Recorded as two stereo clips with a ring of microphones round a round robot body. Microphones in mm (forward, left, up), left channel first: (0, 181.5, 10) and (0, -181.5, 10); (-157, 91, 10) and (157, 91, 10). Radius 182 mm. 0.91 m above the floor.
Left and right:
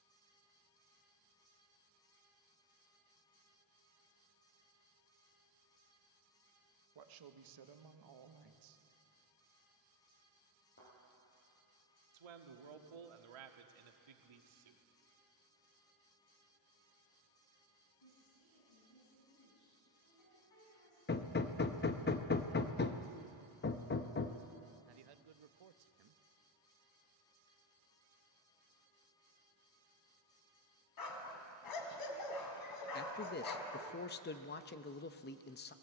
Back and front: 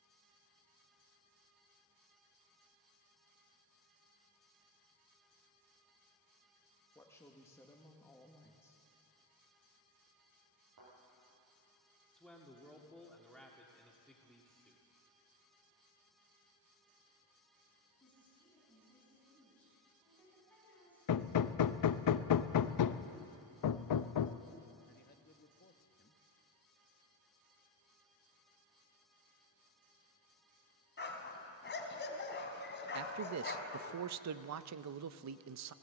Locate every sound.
7.0 s a woman speaking: 100° right, 1.2 m
10.8 s a thud: 30° left, 9.5 m
12.1 s a man speaking: 90° right, 1.8 m
18.0 s a woman speaking: 95° left, 8.5 m
21.1 s hammering: 155° left, 0.7 m
24.9 s a man speaking: 115° right, 0.8 m
31.0 s a dog barking: 125° left, 2 m
32.9 s a man speaking: 30° left, 0.7 m